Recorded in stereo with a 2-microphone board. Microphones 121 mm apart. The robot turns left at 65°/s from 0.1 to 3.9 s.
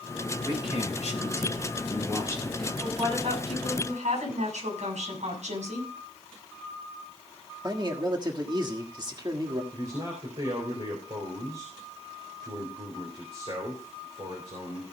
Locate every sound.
0.5 s a man speaking: 145° left, 5 m; by 2.7 s straight ahead, 5 m
2.8 s a woman speaking: 15° right, 6.5 m; by 5.9 s 90° right, 6.5 m
7.6 s a man speaking: 40° right (ahead or behind), 1.5 m
9.7 s a man speaking: 45° right (ahead or behind), 3.5 m